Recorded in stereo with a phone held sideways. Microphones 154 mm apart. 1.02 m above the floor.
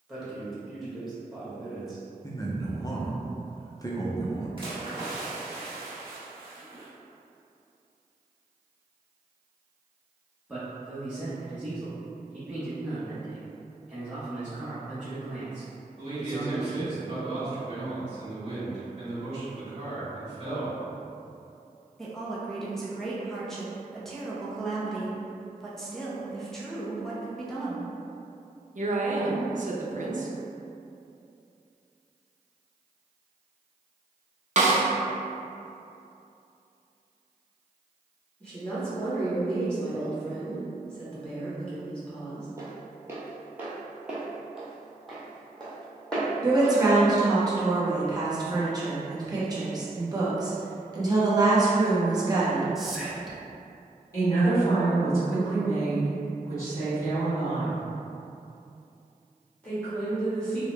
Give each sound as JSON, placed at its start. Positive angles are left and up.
{"t": 0.1, "sound": "a man speaking", "side_deg": 0, "distance_m": 1.5}
{"t": 2.2, "sound": "a man speaking", "side_deg": 25, "distance_m": 0.5}
{"t": 4.6, "sound": "a splash", "side_deg": -35, "distance_m": 1.3}
{"t": 10.5, "sound": "a man speaking", "side_deg": -10, "distance_m": 0.9}
{"t": 16.0, "sound": "a man speaking", "side_deg": -45, "distance_m": 1.8}
{"t": 22.0, "sound": "a woman speaking", "side_deg": 5, "distance_m": 0.6}
{"t": 28.8, "sound": "a woman speaking", "side_deg": -55, "distance_m": 0.7}
{"t": 34.6, "sound": "a snare drum", "side_deg": -50, "distance_m": 0.7}
{"t": 38.4, "sound": "a woman speaking", "side_deg": 5, "distance_m": 1.1}
{"t": 42.6, "sound": "footsteps", "side_deg": -20, "distance_m": 1.0}
{"t": 46.4, "sound": "a woman speaking", "side_deg": -25, "distance_m": 1.0}
{"t": 52.8, "sound": "whispering", "side_deg": 0, "distance_m": 0.7}
{"t": 54.1, "sound": "a woman speaking", "side_deg": 25, "distance_m": 1.9}
{"t": 59.6, "sound": "a woman speaking", "side_deg": 10, "distance_m": 1.8}